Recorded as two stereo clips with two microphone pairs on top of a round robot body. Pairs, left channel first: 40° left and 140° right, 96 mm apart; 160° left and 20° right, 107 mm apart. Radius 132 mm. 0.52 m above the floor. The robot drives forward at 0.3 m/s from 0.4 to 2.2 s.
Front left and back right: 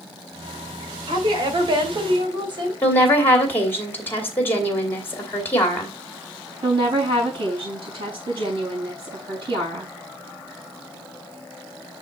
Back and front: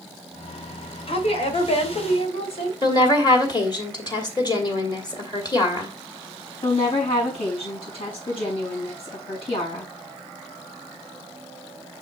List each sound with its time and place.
1.1 s a woman speaking: 175° right, 2.5 m
2.8 s a woman speaking: 110° left, 2 m
6.6 s a woman speaking: 170° right, 5 m